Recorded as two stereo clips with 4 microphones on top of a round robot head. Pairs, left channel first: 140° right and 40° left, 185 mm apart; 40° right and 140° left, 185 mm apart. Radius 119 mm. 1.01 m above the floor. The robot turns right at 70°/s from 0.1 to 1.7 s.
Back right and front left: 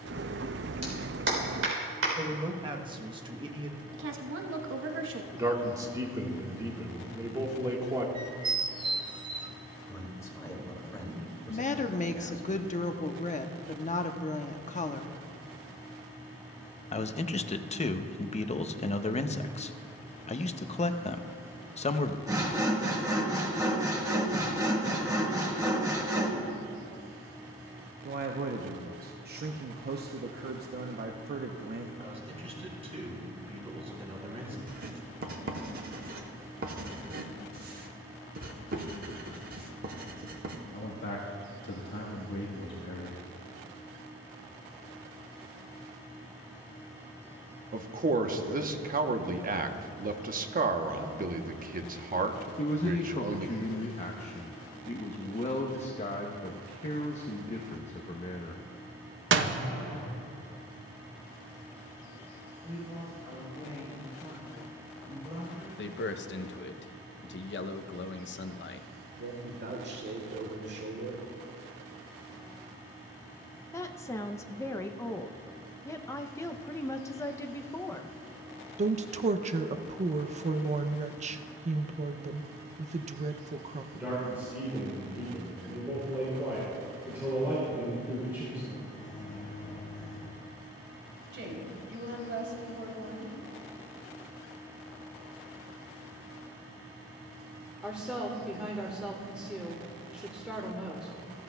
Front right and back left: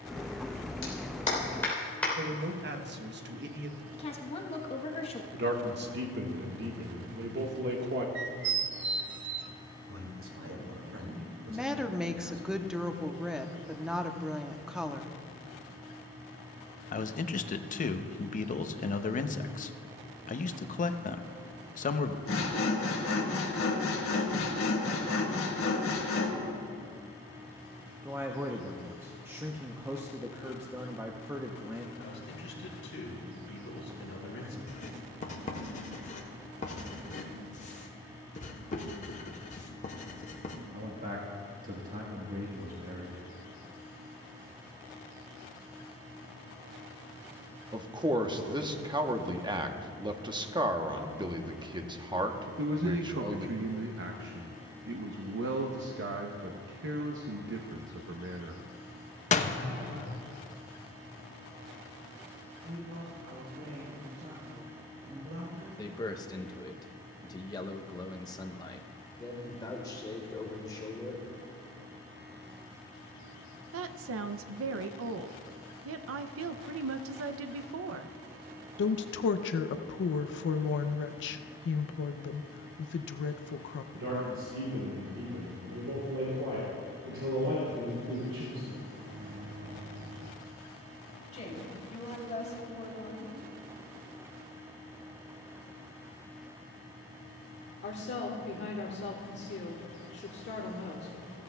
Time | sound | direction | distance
0.8 | a clap | 20° right | 3.5 m
2.2 | a man speaking | 105° left | 1.0 m
3.9 | a woman speaking | 20° left | 1.1 m
5.3 | a man speaking | 115° left | 1.5 m
8.2 | a squeak | 110° left | 0.6 m
9.9 | a man speaking | 145° left | 2.5 m
11.5 | a woman speaking | 135° right | 0.8 m
16.9 | a man speaking | 85° right | 0.7 m
22.3 | sawing | 35° right | 1.5 m
28.1 | a man speaking | 65° left | 0.7 m
32.0 | a man speaking | 20° right | 3.5 m
34.7 | writing | 5° left | 0.8 m
40.7 | a man speaking | 170° right | 1.3 m
47.7 | a man speaking | 75° left | 0.9 m
52.5 | a man speaking | 165° left | 0.8 m
59.3 | a door slam | 15° left | 0.9 m
62.6 | a man speaking | 115° left | 4 m
65.8 | a man speaking | 110° right | 0.7 m
69.2 | a man speaking | 30° left | 1.5 m
73.7 | a woman speaking | 145° left | 0.6 m
78.8 | a woman speaking | 15° right | 0.5 m
83.9 | a man speaking | 120° left | 3 m
88.9 | a microwave | 165° left | 1.3 m
91.3 | a woman speaking | 15° left | 3 m
97.8 | a woman speaking | 45° right | 1.4 m